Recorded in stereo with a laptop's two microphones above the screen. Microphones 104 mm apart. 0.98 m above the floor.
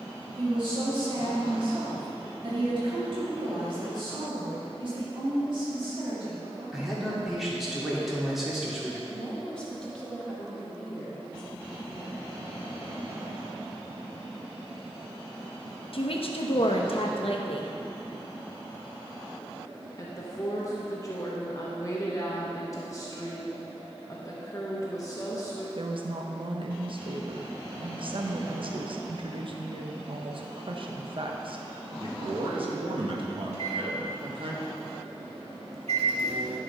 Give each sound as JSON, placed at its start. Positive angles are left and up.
{"t": 0.4, "sound": "a woman speaking", "side_deg": -50, "distance_m": 2.0}
{"t": 6.7, "sound": "a man speaking", "side_deg": -5, "distance_m": 2.5}
{"t": 9.1, "sound": "a woman speaking", "side_deg": 10, "distance_m": 2.0}
{"t": 15.9, "sound": "a woman speaking", "side_deg": 60, "distance_m": 0.8}
{"t": 20.0, "sound": "a woman speaking", "side_deg": 30, "distance_m": 0.8}
{"t": 25.8, "sound": "a woman speaking", "side_deg": -55, "distance_m": 0.7}
{"t": 32.0, "sound": "a man speaking", "side_deg": -55, "distance_m": 1.1}
{"t": 33.5, "sound": "a microwave", "side_deg": -90, "distance_m": 1.5}